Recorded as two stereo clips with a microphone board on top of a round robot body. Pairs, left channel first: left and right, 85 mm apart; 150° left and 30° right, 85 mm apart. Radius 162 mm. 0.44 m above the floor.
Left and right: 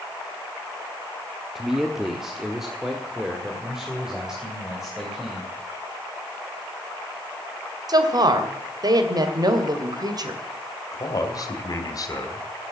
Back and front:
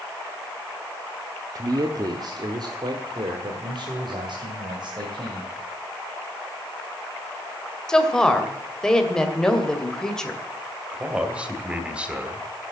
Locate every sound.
1.6 s a man speaking: 5° right, 1.4 m
7.9 s a woman speaking: 130° right, 2.5 m
10.9 s a man speaking: 45° left, 2.5 m